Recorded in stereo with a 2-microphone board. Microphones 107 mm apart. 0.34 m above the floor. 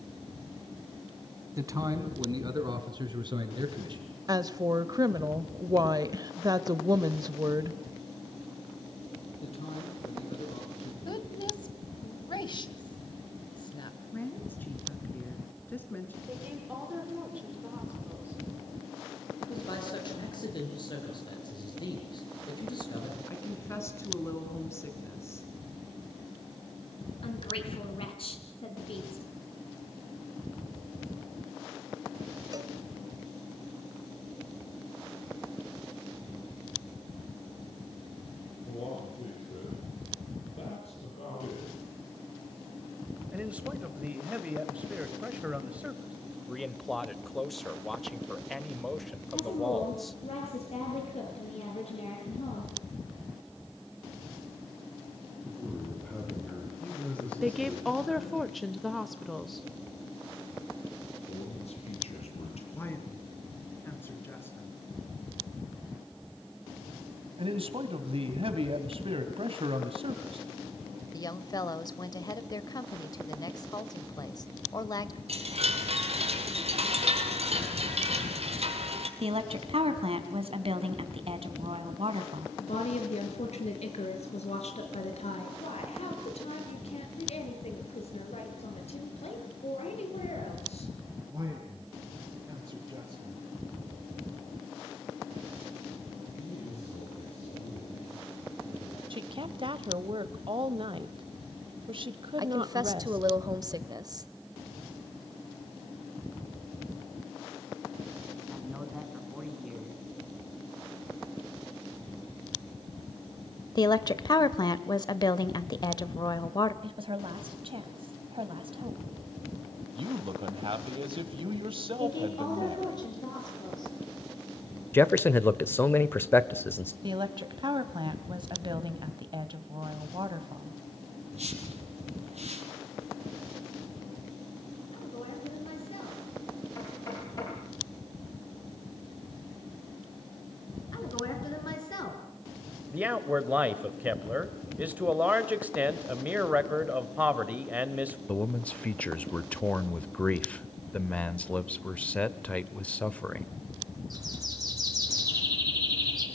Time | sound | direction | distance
1.6 | a man speaking | 30° right (ahead or behind) | 2.5 m
4.3 | a woman speaking | 35° right (ahead or behind) | 1.1 m
9.4 | a man speaking | 70° left (ahead or behind) | 5 m
11.1 | a woman speaking | 45° left (ahead or behind) | 1.8 m
14.1 | a woman speaking | 15° left (ahead or behind) | 4.5 m
16.3 | a woman speaking | 10° right (ahead or behind) | 10 m
19.4 | a man speaking | 45° left (ahead or behind) | 7 m
23.3 | a woman speaking | 25° left (ahead or behind) | 4.5 m
27.2 | a woman speaking | 55° left (ahead or behind) | 5 m
32.5 | a cowbell | 35° right (ahead or behind) | 0.9 m
38.7 | a man speaking | 70° left (ahead or behind) | 8 m
43.3 | a man speaking | 10° right (ahead or behind) | 2 m
46.5 | a man speaking | centre (ahead or behind) | 1.1 m
49.3 | a woman speaking | 70° left (ahead or behind) | 7.5 m
55.4 | a man speaking | 15° left (ahead or behind) | 9 m
57.4 | a woman speaking | centre (ahead or behind) | 0.9 m
61.3 | a man speaking | 70° left (ahead or behind) | 8 m
62.7 | a man speaking | 20° left (ahead or behind) | 4 m
67.4 | a man speaking | 60° right (ahead or behind) | 3 m
71.1 | a woman speaking | 35° left (ahead or behind) | 1.2 m
75.3 | a chime | 70° right (ahead or behind) | 3 m
79.2 | a woman speaking | 60° right (ahead or behind) | 3 m
82.6 | a woman speaking | 80° left | 4.5 m
85.6 | a woman speaking | 75° left (ahead or behind) | 5.5 m
91.3 | a man speaking | 25° right (ahead or behind) | 5 m
96.3 | a man speaking | 75° left (ahead or behind) | 9 m
99.1 | a woman speaking | 50° right (ahead or behind) | 1.3 m
102.4 | a woman speaking | 40° right (ahead or behind) | 1.1 m
108.5 | a man speaking | 5° right (ahead or behind) | 4 m
113.8 | a woman speaking | 40° left (ahead or behind) | 1.1 m
116.8 | a woman speaking | 55° right (ahead or behind) | 2.5 m
120.0 | a man speaking | 50° right (ahead or behind) | 1.8 m
122.0 | a woman speaking | 40° left (ahead or behind) | 8.5 m
124.9 | a man speaking | 20° left (ahead or behind) | 0.8 m
127.0 | a woman speaking | 45° right (ahead or behind) | 1.8 m
131.3 | a whoosh | 85° right | 5 m
134.9 | a woman speaking | 60° left (ahead or behind) | 6.5 m
136.8 | knocking | 35° left (ahead or behind) | 7 m
140.9 | a woman speaking | 40° left (ahead or behind) | 5 m
142.9 | a man speaking | 15° right (ahead or behind) | 1.7 m
148.3 | a man speaking | 15° left (ahead or behind) | 0.9 m
154.1 | a bird | 35° right (ahead or behind) | 5.5 m